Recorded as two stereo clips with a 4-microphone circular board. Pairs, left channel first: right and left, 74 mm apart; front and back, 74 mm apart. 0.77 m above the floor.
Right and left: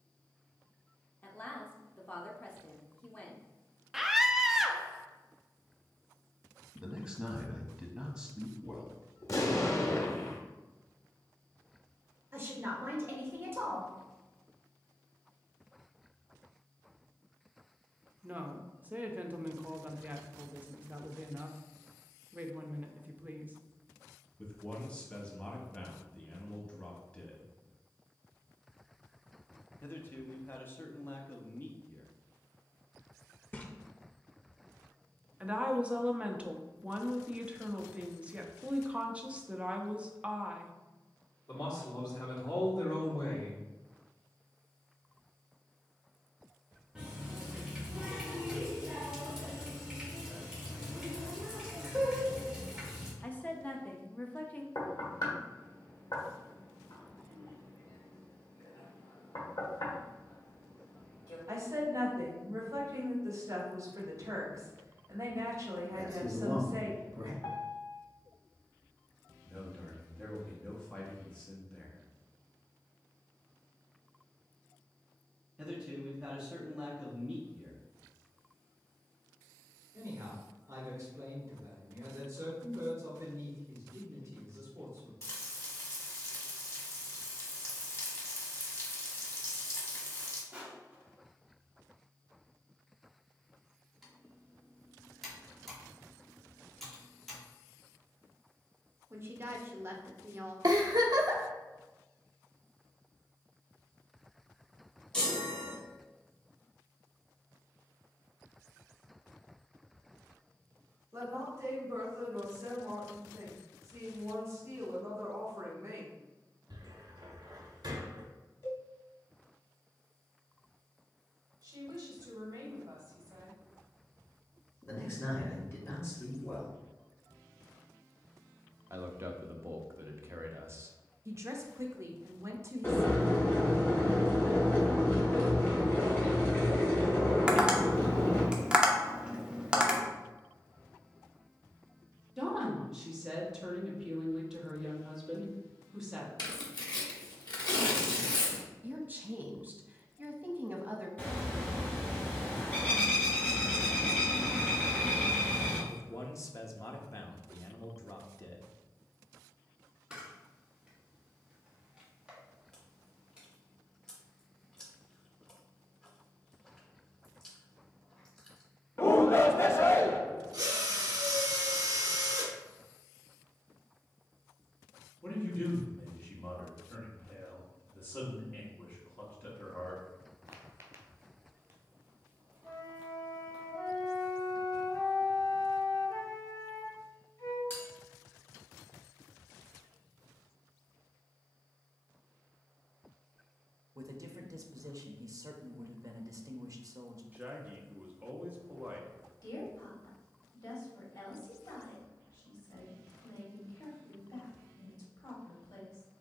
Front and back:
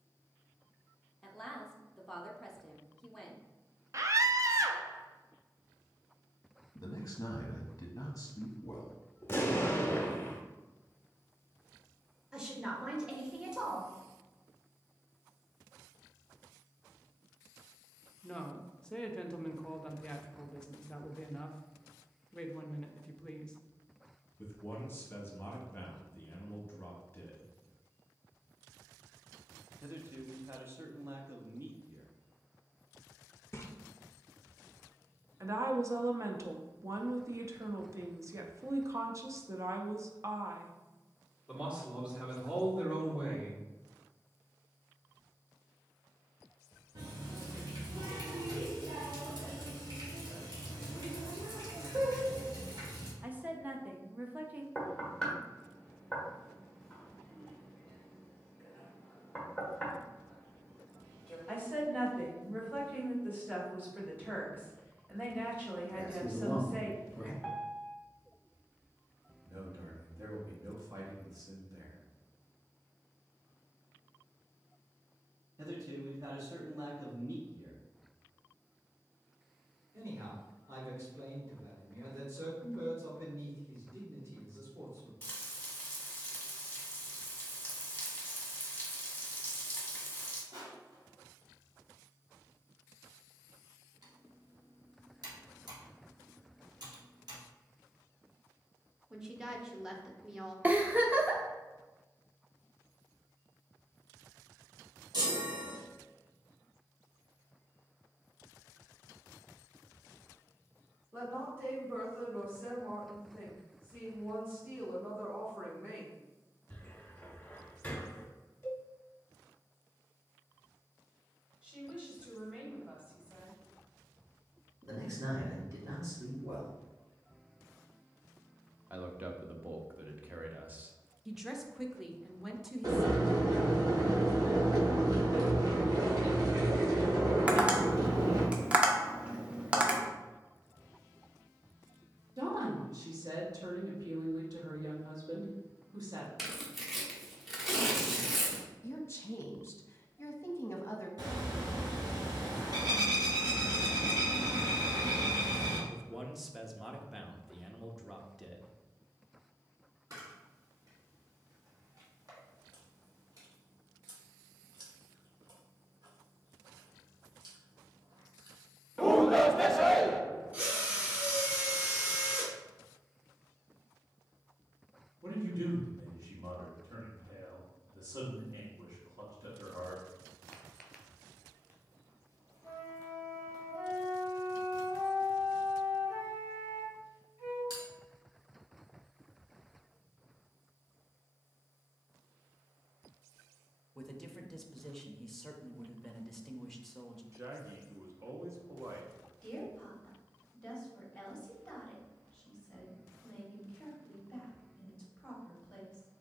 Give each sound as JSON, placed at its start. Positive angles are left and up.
{"t": 1.2, "sound": "a woman speaking", "azimuth_deg": -80, "distance_m": 0.7}
{"t": 3.9, "sound": "a scream", "azimuth_deg": 175, "distance_m": 0.5}
{"t": 6.8, "sound": "a man speaking", "azimuth_deg": 15, "distance_m": 0.6}
{"t": 9.2, "sound": "an explosion", "azimuth_deg": -55, "distance_m": 0.7}
{"t": 12.3, "sound": "a woman speaking", "azimuth_deg": 110, "distance_m": 1.0}
{"t": 18.2, "sound": "a woman speaking", "azimuth_deg": 65, "distance_m": 0.5}
{"t": 24.4, "sound": "a man speaking", "azimuth_deg": -30, "distance_m": 0.9}
{"t": 29.8, "sound": "a man speaking", "azimuth_deg": -135, "distance_m": 0.6}
{"t": 33.5, "sound": "a splash", "azimuth_deg": -35, "distance_m": 0.5}
{"t": 35.4, "sound": "a woman speaking", "azimuth_deg": 155, "distance_m": 0.6}
{"t": 41.5, "sound": "a man speaking", "azimuth_deg": -105, "distance_m": 1.7}
{"t": 47.0, "sound": "a running tap", "azimuth_deg": 170, "distance_m": 1.6}
{"t": 53.2, "sound": "a woman speaking", "azimuth_deg": -135, "distance_m": 0.6}
{"t": 54.8, "sound": "knocking", "azimuth_deg": -80, "distance_m": 1.6}
{"t": 61.5, "sound": "a woman speaking", "azimuth_deg": 120, "distance_m": 2.0}
{"t": 65.9, "sound": "a man speaking", "azimuth_deg": 105, "distance_m": 1.6}
{"t": 67.4, "sound": "a piano", "azimuth_deg": -80, "distance_m": 1.1}
{"t": 69.5, "sound": "a man speaking", "azimuth_deg": -160, "distance_m": 1.3}
{"t": 75.6, "sound": "a man speaking", "azimuth_deg": 165, "distance_m": 1.5}
{"t": 79.9, "sound": "a man speaking", "azimuth_deg": 135, "distance_m": 2.0}
{"t": 85.2, "sound": "frying", "azimuth_deg": -55, "distance_m": 1.3}
{"t": 90.5, "sound": "crushing", "azimuth_deg": 160, "distance_m": 1.2}
{"t": 94.0, "sound": "typing on a keyboard", "azimuth_deg": -175, "distance_m": 1.5}
{"t": 99.1, "sound": "a woman speaking", "azimuth_deg": 105, "distance_m": 0.9}
{"t": 100.6, "sound": "a giggle", "azimuth_deg": 115, "distance_m": 0.7}
{"t": 105.1, "sound": "a chime", "azimuth_deg": -170, "distance_m": 1.6}
{"t": 111.1, "sound": "a woman speaking", "azimuth_deg": 125, "distance_m": 1.6}
{"t": 116.7, "sound": "a cupboard door", "azimuth_deg": 70, "distance_m": 0.8}
{"t": 118.6, "sound": "a cowbell", "azimuth_deg": -55, "distance_m": 1.1}
{"t": 121.6, "sound": "a woman speaking", "azimuth_deg": 105, "distance_m": 1.9}
{"t": 124.8, "sound": "a man speaking", "azimuth_deg": -140, "distance_m": 1.9}
{"t": 128.9, "sound": "a man speaking", "azimuth_deg": 125, "distance_m": 0.6}
{"t": 131.2, "sound": "a woman speaking", "azimuth_deg": 100, "distance_m": 0.6}
{"t": 132.8, "sound": "boiling", "azimuth_deg": -150, "distance_m": 1.7}
{"t": 137.5, "sound": "tapping", "azimuth_deg": 145, "distance_m": 0.8}
{"t": 142.4, "sound": "a woman speaking", "azimuth_deg": 170, "distance_m": 1.4}
{"t": 146.4, "sound": "tearing paper", "azimuth_deg": -90, "distance_m": 1.1}
{"t": 148.8, "sound": "a woman speaking", "azimuth_deg": 35, "distance_m": 0.7}
{"t": 151.2, "sound": "a bird", "azimuth_deg": -160, "distance_m": 1.7}
{"t": 155.9, "sound": "a man speaking", "azimuth_deg": -95, "distance_m": 0.7}
{"t": 160.1, "sound": "a camera shutter", "azimuth_deg": 165, "distance_m": 1.4}
{"t": 162.7, "sound": "chewing", "azimuth_deg": -170, "distance_m": 1.1}
{"t": 169.0, "sound": "a shout", "azimuth_deg": -85, "distance_m": 0.5}
{"t": 170.5, "sound": "a drill", "azimuth_deg": 115, "distance_m": 1.2}
{"t": 175.2, "sound": "a man speaking", "azimuth_deg": -145, "distance_m": 1.7}
{"t": 180.5, "sound": "footsteps", "azimuth_deg": 70, "distance_m": 0.9}
{"t": 182.6, "sound": "a flute", "azimuth_deg": -120, "distance_m": 2.0}
{"t": 187.7, "sound": "a bell", "azimuth_deg": -150, "distance_m": 2.0}
{"t": 193.9, "sound": "a man speaking", "azimuth_deg": 85, "distance_m": 0.7}
{"t": 197.3, "sound": "a man speaking", "azimuth_deg": 150, "distance_m": 0.8}
{"t": 199.4, "sound": "a woman speaking", "azimuth_deg": -75, "distance_m": 1.7}